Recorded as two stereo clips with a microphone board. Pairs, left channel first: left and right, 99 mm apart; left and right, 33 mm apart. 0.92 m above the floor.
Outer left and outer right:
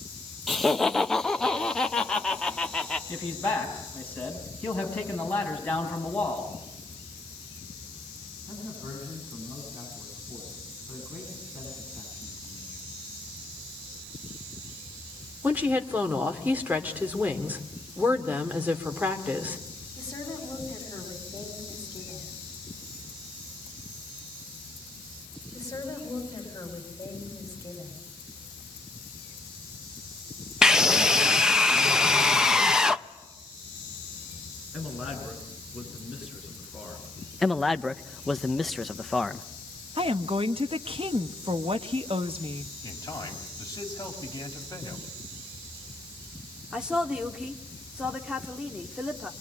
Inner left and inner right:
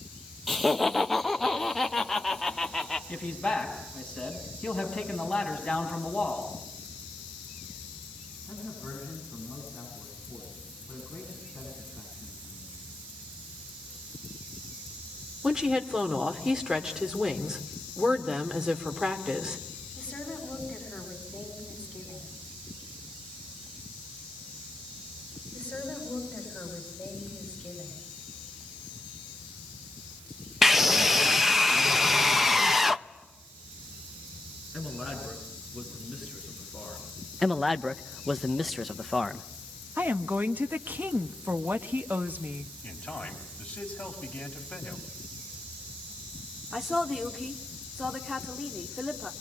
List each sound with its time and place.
0.5 s laughter: centre (ahead or behind), 1.0 m; by 3.0 s 10° left (ahead or behind), 2.5 m
3.1 s a man speaking: 15° left (ahead or behind), 8 m
8.5 s a man speaking: 15° right (ahead or behind), 9 m
15.4 s a woman speaking: 20° right (ahead or behind), 2.5 m
20.0 s a woman speaking: 35° left (ahead or behind), 6.5 m
25.5 s a woman speaking: 35° left (ahead or behind), 7.5 m
30.6 s a scream: 5° right (ahead or behind), 0.8 m
34.7 s a man speaking: 10° right (ahead or behind), 9.5 m
37.4 s a man speaking: centre (ahead or behind), 0.6 m
40.0 s a woman speaking: 70° right (ahead or behind), 0.9 m
42.8 s a man speaking: 35° left (ahead or behind), 5 m
46.7 s a woman speaking: 10° right (ahead or behind), 2.0 m